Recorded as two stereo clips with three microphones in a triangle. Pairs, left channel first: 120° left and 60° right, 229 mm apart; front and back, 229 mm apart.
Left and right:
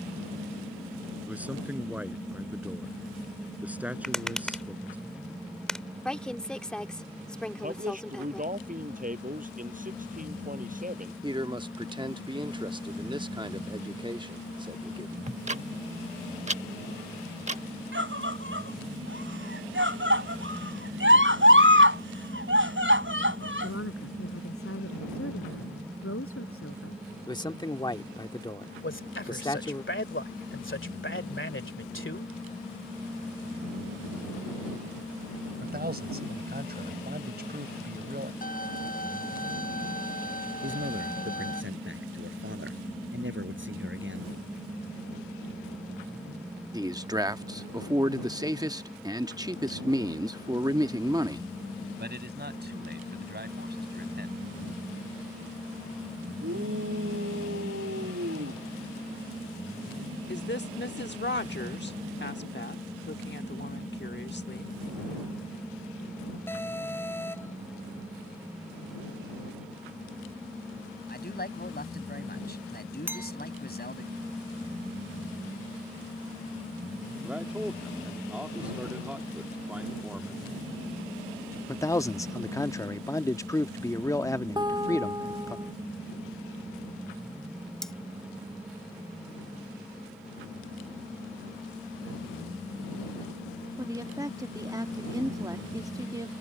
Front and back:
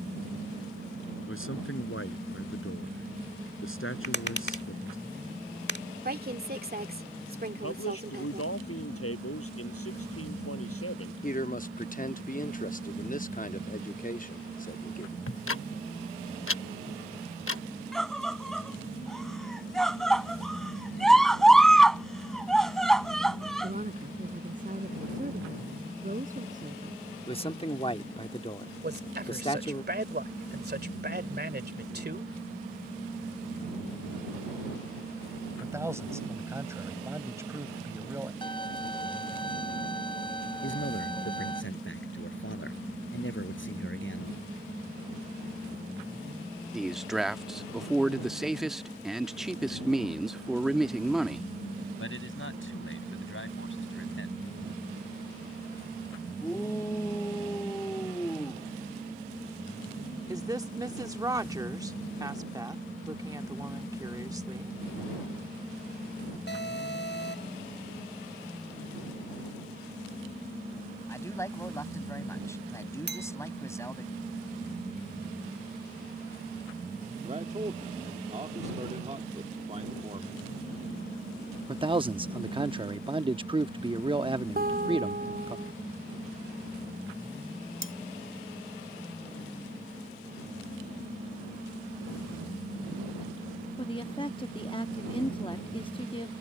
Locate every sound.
1.3 s a man speaking: 25° left
4.0 s tapping: 35° left
6.0 s a woman speaking: 155° right
7.6 s a man speaking: 10° right
11.2 s a man speaking: 10° right
15.3 s ticking: 5° right
17.9 s a scream: 90° right
23.6 s a woman speaking: 125° left
27.3 s a man speaking: 55° left
28.8 s a man speaking: 140° left
35.6 s a man speaking: 105° right
38.4 s a violin: 70° left
40.6 s a man speaking: 30° right
46.7 s a man speaking: 95° right
52.0 s a man speaking: 20° right
56.4 s a shout: 80° right
60.3 s a woman speaking: 110° left
66.5 s an alarm: 40° left
71.1 s a man speaking: 75° left
73.1 s a clink: 140° right
77.2 s a man speaking: 140° right
81.7 s a man speaking: 175° left
84.6 s a guitar: 130° right
87.8 s cutlery clinking: 30° left
93.8 s a woman speaking: 15° right